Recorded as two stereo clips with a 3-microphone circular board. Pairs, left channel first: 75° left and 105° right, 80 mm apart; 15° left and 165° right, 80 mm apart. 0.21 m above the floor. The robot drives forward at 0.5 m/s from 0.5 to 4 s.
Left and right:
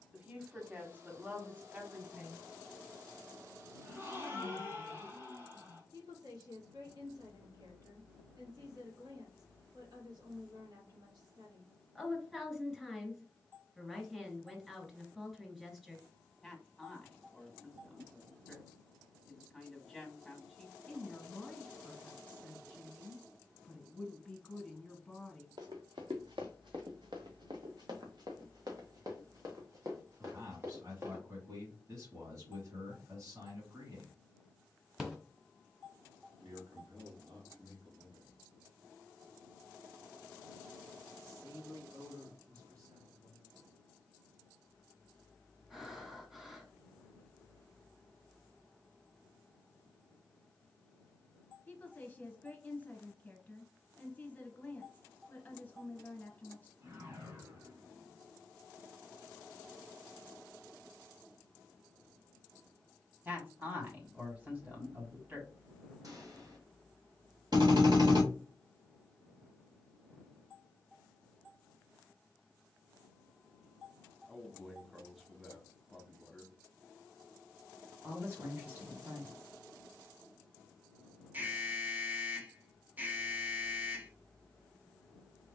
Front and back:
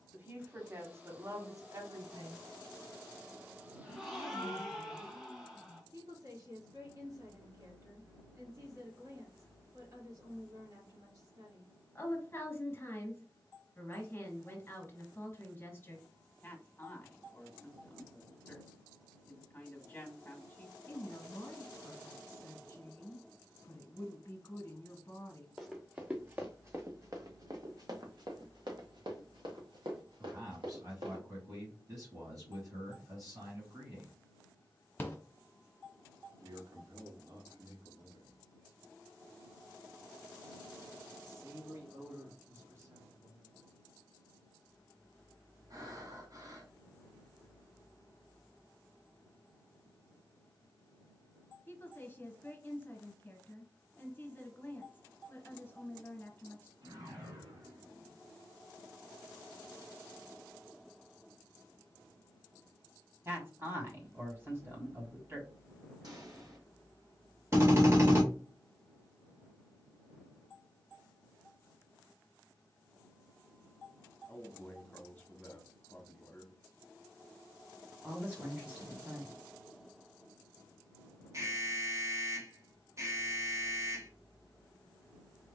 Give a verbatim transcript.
But he forgets that love is everything. People say she has great insight in character and sees at a glance what others only learn after much study. Oh, a thousand times. Her right hand went out in a faltering gesture. Cat's eye, or sometimes a skirt, is a kind of jam-packed cheek. In your mind, perhaps, said Jean, but it wouldn't be good in your body. Perhaps, I thought quickly, this was, with her, a sign of greeting. We are compelled not to make a living. Savory odor was perceptible. People say she has great insight in character and sees at a glance what others only learn after much time. Cat's eye, or sunstone of the dirt. I will blame Carlos for that coffee butter. All of us were interested in science.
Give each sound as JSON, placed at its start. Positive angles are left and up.
{"t": 0.1, "sound": "a woman speaking", "azimuth_deg": -145, "distance_m": 1.1}
{"t": 3.8, "sound": "a gasp", "azimuth_deg": -80, "distance_m": 1.4}
{"t": 5.9, "sound": "a woman speaking", "azimuth_deg": -125, "distance_m": 3.5}
{"t": 11.9, "sound": "a woman speaking", "azimuth_deg": -25, "distance_m": 1.9}
{"t": 16.4, "sound": "a man speaking", "azimuth_deg": -30, "distance_m": 1.7}
{"t": 20.9, "sound": "a woman speaking", "azimuth_deg": -10, "distance_m": 1.4}
{"t": 25.6, "sound": "running footsteps", "azimuth_deg": -80, "distance_m": 1.4}
{"t": 30.2, "sound": "a man speaking", "azimuth_deg": -145, "distance_m": 2.5}
{"t": 35.0, "sound": "a rattle", "azimuth_deg": -25, "distance_m": 1.3}
{"t": 36.4, "sound": "a man speaking", "azimuth_deg": -130, "distance_m": 2.5}
{"t": 41.2, "sound": "a man speaking", "azimuth_deg": -120, "distance_m": 2.5}
{"t": 45.7, "sound": "breathing", "azimuth_deg": 170, "distance_m": 1.0}
{"t": 51.7, "sound": "a woman speaking", "azimuth_deg": 35, "distance_m": 1.1}
{"t": 56.8, "sound": "a whoosh", "azimuth_deg": -155, "distance_m": 1.7}
{"t": 63.2, "sound": "a man speaking", "azimuth_deg": -145, "distance_m": 1.6}
{"t": 66.0, "sound": "a pop", "azimuth_deg": -140, "distance_m": 2.5}
{"t": 67.5, "sound": "a drill", "azimuth_deg": -115, "distance_m": 3.0}
{"t": 74.3, "sound": "a man speaking", "azimuth_deg": -25, "distance_m": 1.3}
{"t": 78.0, "sound": "a woman speaking", "azimuth_deg": -120, "distance_m": 1.4}
{"t": 81.3, "sound": "an alarm", "azimuth_deg": -155, "distance_m": 0.9}